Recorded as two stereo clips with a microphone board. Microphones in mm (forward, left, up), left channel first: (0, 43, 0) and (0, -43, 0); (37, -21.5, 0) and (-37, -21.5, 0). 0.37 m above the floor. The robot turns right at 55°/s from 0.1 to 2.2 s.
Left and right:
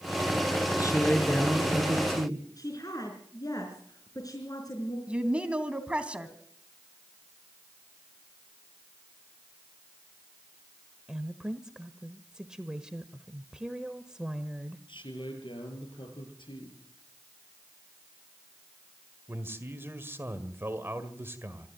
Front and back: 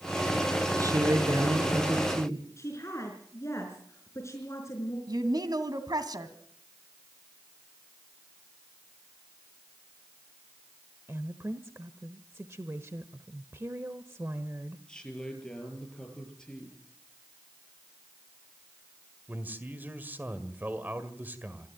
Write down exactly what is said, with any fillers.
She laid down and took tea. She had, yes, but she wanted more. You mean old oppressor. And the prince got the situation of imperial swineherd. She laid down the cup of tea. When Caesar's son fell out of the sky,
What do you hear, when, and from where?
0.8 s a woman speaking: 135° left, 6.5 m; by 2.5 s 145° right, 6.5 m
2.6 s a woman speaking: 45° left, 4 m
5.1 s a woman speaking: 165° right, 2.5 m
11.1 s a woman speaking: 165° right, 1.0 m
14.9 s a woman speaking: 80° left, 7 m
19.3 s a man speaking: 135° right, 1.8 m